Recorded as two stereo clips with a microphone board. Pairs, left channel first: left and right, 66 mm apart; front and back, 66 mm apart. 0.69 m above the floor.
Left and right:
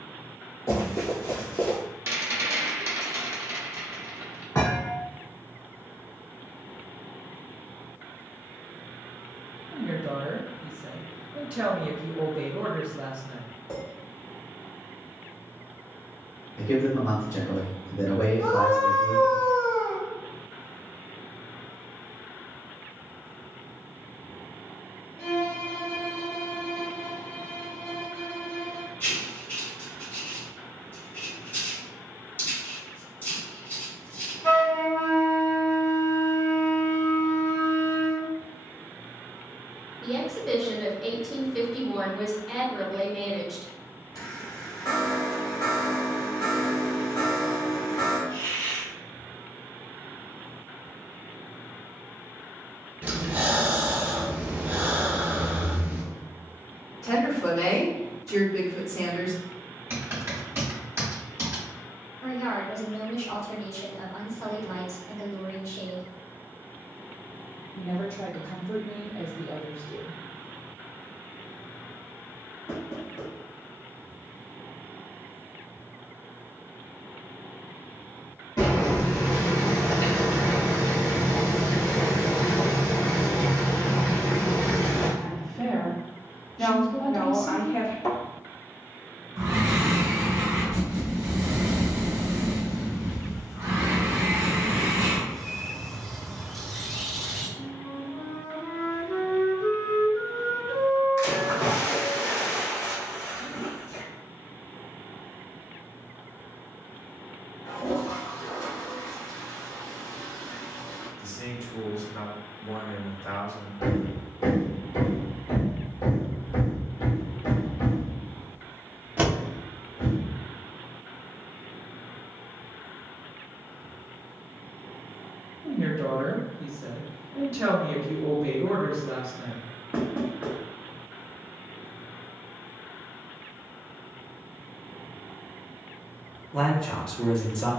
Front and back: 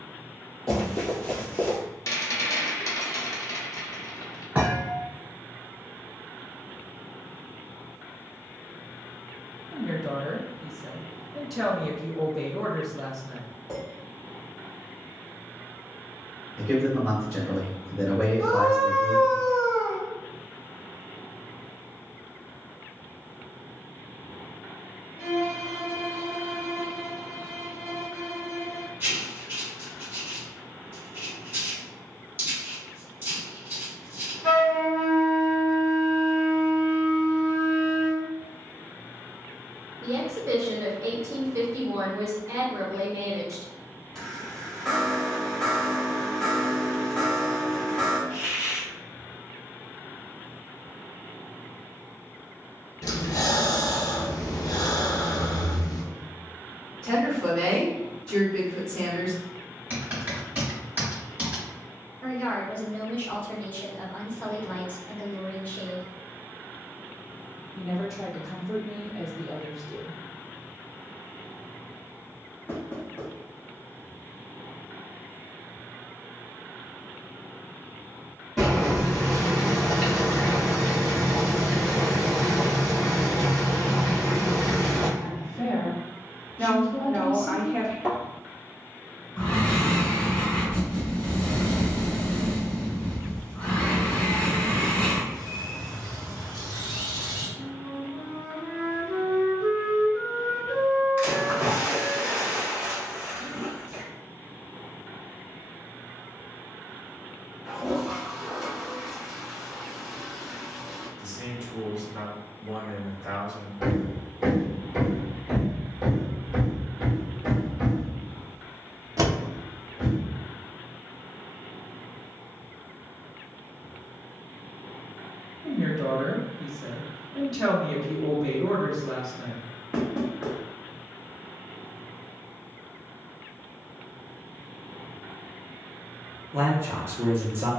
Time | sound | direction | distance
0.7 | running footsteps | 75° left | 1.2 m
2.1 | a rattle | 40° right | 0.8 m
4.5 | a thud | 115° left | 1.2 m
9.7 | a woman speaking | 95° right | 0.5 m
13.7 | a clink | 90° left | 1.6 m
16.6 | a man speaking | 90° left | 2.0 m
18.4 | a scream | 80° left | 1.4 m
25.2 | a violin | 110° left | 1.3 m
29.0 | writing | 135° left | 1.2 m
34.4 | a flute | 100° left | 1.6 m
40.0 | a woman speaking | straight behind | 0.7 m
44.1 | a chime | 80° left | 0.9 m
48.3 | a hiss | 105° left | 1.0 m
53.0 | breathing | 25° right | 0.5 m
57.0 | a woman speaking | 75° left | 1.8 m
59.9 | typing on a keyboard | 125° right | 1.2 m
62.2 | a woman speaking | 60° left | 1.1 m
67.7 | a woman speaking | 95° left | 1.7 m
72.7 | knocking | 60° left | 1.4 m
78.6 | boiling | 85° left | 1.0 m
85.2 | a woman speaking | 15° left | 0.7 m
86.6 | a woman speaking | 115° left | 1.9 m
88.0 | a thud | 110° left | 1.5 m
89.4 | breathing | 65° right | 0.9 m
95.3 | a bird | 5° left | 0.8 m
97.6 | a flute | 105° left | 1.2 m
101.2 | a splash | 115° left | 1.4 m
107.7 | a toilet flushing | 95° left | 1.2 m
111.2 | a man speaking | 110° left | 1.9 m
113.8 | hammering | 105° left | 1.5 m
119.2 | a door slam | 150° right | 0.6 m
125.6 | a woman speaking | 90° right | 0.9 m
129.9 | knocking | 120° right | 0.8 m
136.5 | a man speaking | 160° left | 0.6 m